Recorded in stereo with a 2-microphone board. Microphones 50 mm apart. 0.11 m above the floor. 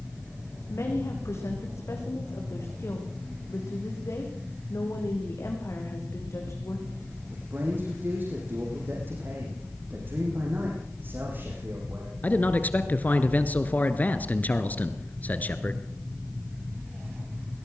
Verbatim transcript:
Many have presented specimens of their skill, but to this day, no one in the empire has been judged worthy. With brains refused a dual debt to pay, but dream by night, self Sheffield way. I did not expect to find events so far advanced in Charleston, said Shepard.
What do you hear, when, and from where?
0.7 s a woman speaking: 75° left (ahead or behind), 7 m
7.3 s a man speaking: 45° right (ahead or behind), 5.5 m
12.2 s a man speaking: 35° left (ahead or behind), 1.7 m